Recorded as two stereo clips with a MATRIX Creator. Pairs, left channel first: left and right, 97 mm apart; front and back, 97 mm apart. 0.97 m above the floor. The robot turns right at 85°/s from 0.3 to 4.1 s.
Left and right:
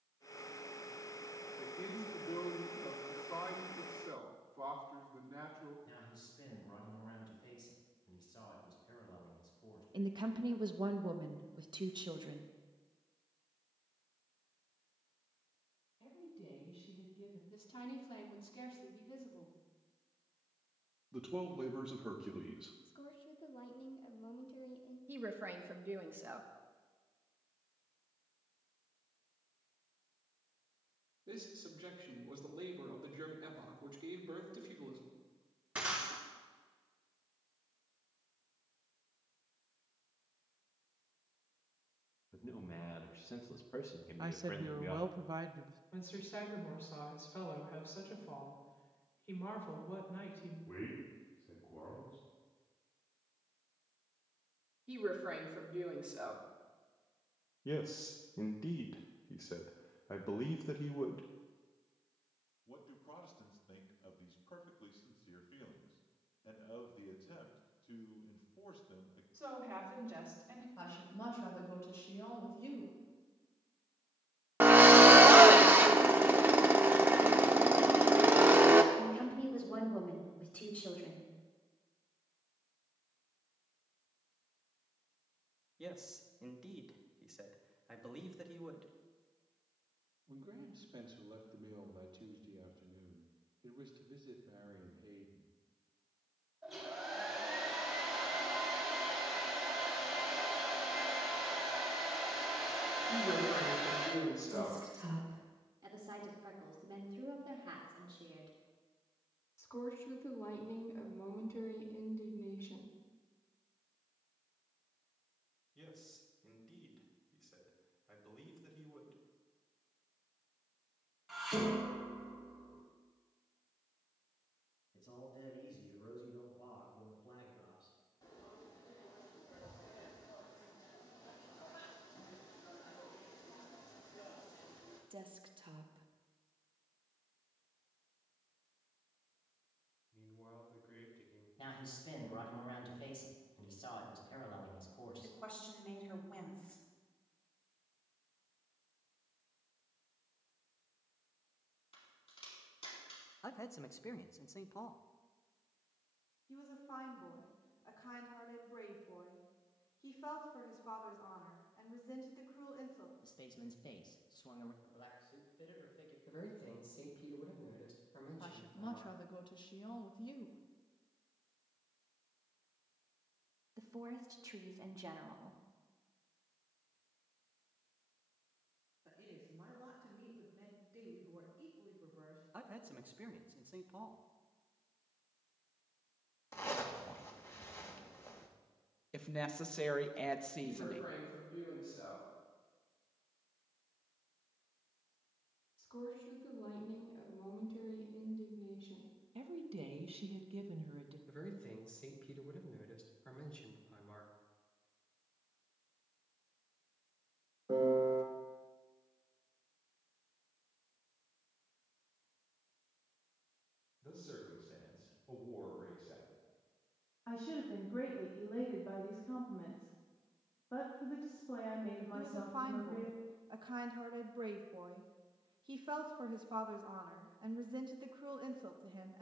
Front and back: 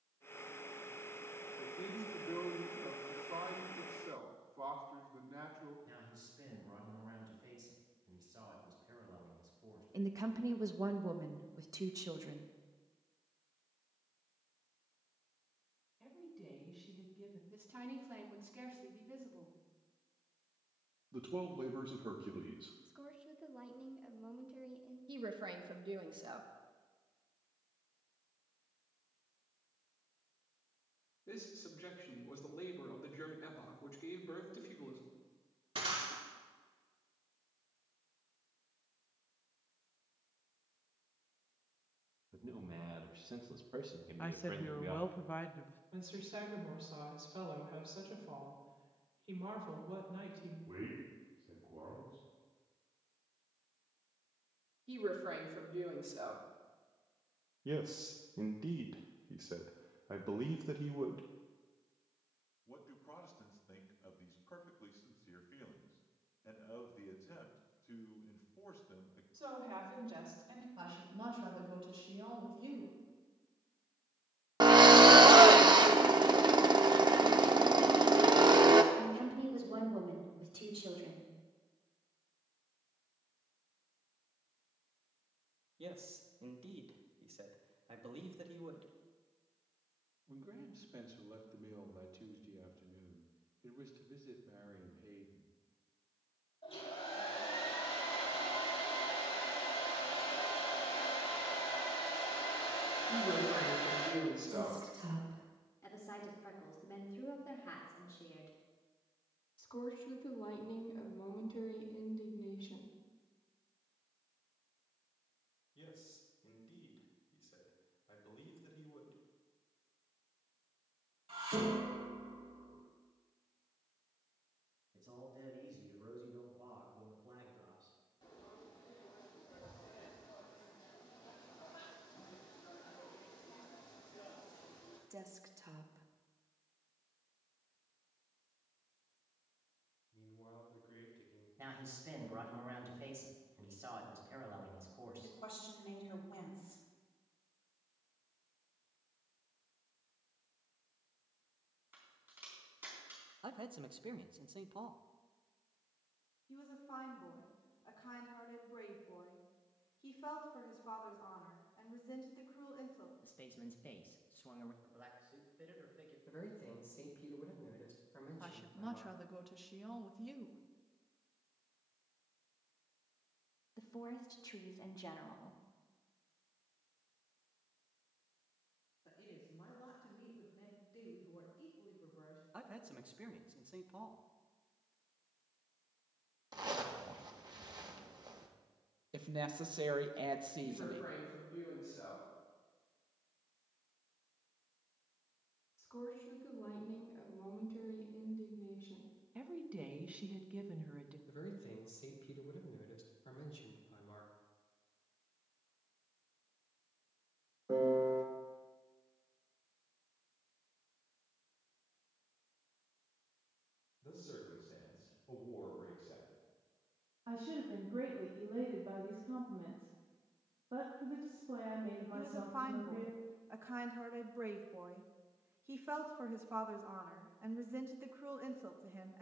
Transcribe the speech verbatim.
The feasibility of the science itself fosters the natural. Now he was spinning, rocking around to face it, and he saw it was paralleling his course. In the company was one woman with two children. Every day she had given, this tiny flame would scarcely be visible. The Twelve Labors of Hercules. Scorched with the lightning of momentary in- He refrained from doing so. This subjection was the labor of the German epoch which gave birth to feudalism. But no mad or senseless person can be I a said we friend of were well God. provided with. Mister Sagamore saw his fellow have such a fall. He marveled what night he. Wait, said Quarles. He refrained from doing so. Yes, indeed, he said. I believe that he would. What do Protestants think of these perfectly sincere feelings, and of the attempt to enforce them? So half in jest and I should much rather go to Sheol with you. In the company was one woman with two children. Yes, indeed, he said. I believe that he would. When Graham Spencer left the mill that Tuesday afternoon, it was to visit Marion Hayden. Desktop. At the sight of Freckles, the men threw up their hats and cheered. Scorched with the lightning of momentary indignation. Yes, indeed, he said. I believe that he would. It's all dead easy if Rosie don't balk when the flag drops. Desktop. Meanwhile, the grave digging. Now he was spinning, rocking around to face it, and he saw it was paralleling his course. The question made her wince. I've had some experience in Saint Paul. He was a fine boy, a kind-hearted, brave boy. He felt for his father's honor and resented the cruel insult. The spaceman's face swung around. A black suit fitted or figured. The very things Saint Peter would have noticed or mentioned. I should much rather go to Sheol with you. The forest trees in general. It is my lot to meet with men daily who are equally perverse. I've had some experience in Saint Paul. If necessary, add seasoning. Refrain from doing so. Scorched with the lightning of momentary indignation. Every day she had given her a different. The very things Saint Peter would have noticed are mentioned by Mark. The circumstance, a war breaks out. I should have been greatly elated by these compliments, but for the display I made of myself. He was a fine boy, a kind-hearted, brave boy. He felt for his father's honor and resented the cruel insult to him.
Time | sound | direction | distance
1.6 | a man speaking | straight ahead | 2 m
5.8 | a man speaking | 135° left | 4.5 m
9.9 | a woman speaking | 125° right | 0.8 m
16.0 | a woman speaking | 90° left | 4 m
17.5 | a woman speaking | 115° left | 2 m
21.1 | a man speaking | 170° right | 1.0 m
22.9 | a woman speaking | 105° left | 1.4 m
25.1 | a woman speaking | 155° right | 1.0 m
31.3 | a man speaking | 50° right | 1.9 m
35.8 | breaking glass | 165° right | 4 m
42.3 | a man speaking | 145° left | 0.9 m
44.2 | a woman speaking | 60° right | 0.6 m
45.9 | a woman speaking | 155° left | 3 m
50.7 | a man speaking | 155° left | 3 m
54.9 | a woman speaking | 165° right | 2.5 m
57.6 | a man speaking | 135° left | 0.6 m
62.7 | a man speaking | 60° left | 1.6 m
69.3 | a woman speaking | 160° right | 3 m
70.8 | a woman speaking | 150° left | 4.5 m
74.6 | a drill | 155° right | 0.7 m
78.9 | a woman speaking | 165° left | 3.5 m
85.8 | a man speaking | 175° right | 1.4 m
90.3 | a man speaking | 130° right | 1.8 m
96.6 | a hair dryer | straight ahead | 6 m
103.1 | a woman speaking | 140° left | 4.5 m
104.5 | a woman speaking | 145° right | 3 m
105.8 | a woman speaking | 55° right | 1.9 m
109.6 | a woman speaking | 30° left | 2.5 m
115.8 | a man speaking | 5° left | 3.5 m
121.3 | dishes clattering | 175° right | 3.5 m
124.9 | a man speaking | 135° left | 6 m
128.2 | frying | 40° left | 2.5 m
135.1 | a woman speaking | 120° right | 1.1 m
140.1 | a man speaking | 20° left | 2.5 m
141.6 | a man speaking | 120° left | 3 m
145.2 | a woman speaking | 15° left | 3 m
151.9 | a crack | 110° left | 4 m
153.4 | a man speaking | 150° left | 0.5 m
156.5 | a woman speaking | 40° left | 2.5 m
163.2 | a man speaking | 65° left | 0.8 m
164.8 | a man speaking | 105° left | 3.5 m
166.3 | a man speaking | 65° left | 4 m
168.4 | a woman speaking | 90° left | 0.9 m
173.8 | a woman speaking | 40° right | 1.1 m
179.1 | a woman speaking | 30° right | 2 m
182.5 | a man speaking | 125° right | 0.8 m
186.5 | a zipper | 150° left | 1.0 m
189.1 | a woman speaking | 170° left | 0.7 m
190.6 | a woman speaking | 55° left | 4.5 m
195.8 | a woman speaking | 65° left | 2.5 m
199.3 | a woman speaking | 105° right | 1.0 m
201.3 | a man speaking | 10° left | 2.5 m
207.7 | a piano | 130° right | 1.3 m
214.0 | a man speaking | 15° left | 3.5 m
217.3 | a woman speaking | 155° left | 1.7 m
222.1 | a woman speaking | 120° right | 1.0 m